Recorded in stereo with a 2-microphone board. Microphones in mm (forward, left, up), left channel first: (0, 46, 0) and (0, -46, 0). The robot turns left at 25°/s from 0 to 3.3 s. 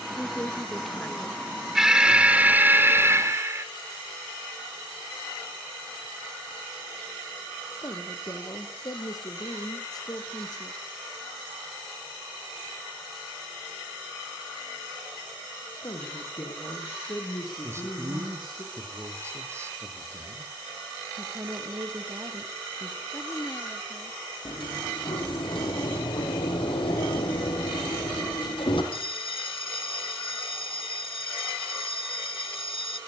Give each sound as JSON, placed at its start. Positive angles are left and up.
{"t": 0.2, "sound": "a woman speaking", "side_deg": 20, "distance_m": 1.2}
{"t": 1.8, "sound": "an alarm", "azimuth_deg": -5, "distance_m": 1.6}
{"t": 7.8, "sound": "a woman speaking", "side_deg": 45, "distance_m": 4.0}
{"t": 15.8, "sound": "a woman speaking", "side_deg": 45, "distance_m": 7.0}
{"t": 17.6, "sound": "a man speaking", "side_deg": -30, "distance_m": 5.0}
{"t": 21.2, "sound": "a woman speaking", "side_deg": -40, "distance_m": 4.0}
{"t": 23.1, "sound": "a woman speaking", "side_deg": 25, "distance_m": 1.8}
{"t": 24.4, "sound": "a sliding door", "side_deg": 65, "distance_m": 5.0}
{"t": 28.9, "sound": "a bell", "side_deg": 70, "distance_m": 0.6}